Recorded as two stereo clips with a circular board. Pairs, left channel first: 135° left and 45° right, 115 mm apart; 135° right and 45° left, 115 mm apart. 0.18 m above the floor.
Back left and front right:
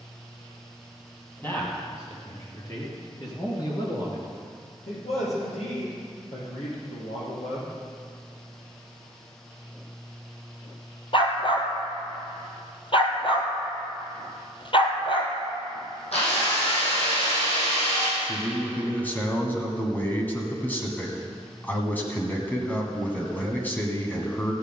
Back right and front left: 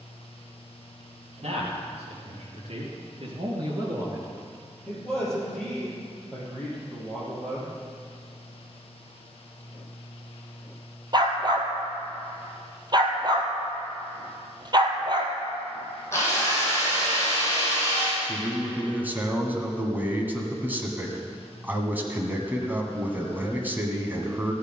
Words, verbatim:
"That," said Commissioner Tate, "is only a little of it." "It was indeed," agreed the Wogglebug. Do you hear the sounds of the waves of the Pacific? I was connected up with Atlantic City and heard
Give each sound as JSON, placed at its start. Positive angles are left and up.
{"t": 1.4, "sound": "a man speaking", "azimuth_deg": 70, "distance_m": 5.0}
{"t": 4.9, "sound": "a man speaking", "azimuth_deg": 145, "distance_m": 5.5}
{"t": 11.1, "sound": "a dog barking", "azimuth_deg": 95, "distance_m": 1.5}
{"t": 16.1, "sound": "a drill", "azimuth_deg": 160, "distance_m": 5.5}
{"t": 18.2, "sound": "a man speaking", "azimuth_deg": 90, "distance_m": 1.6}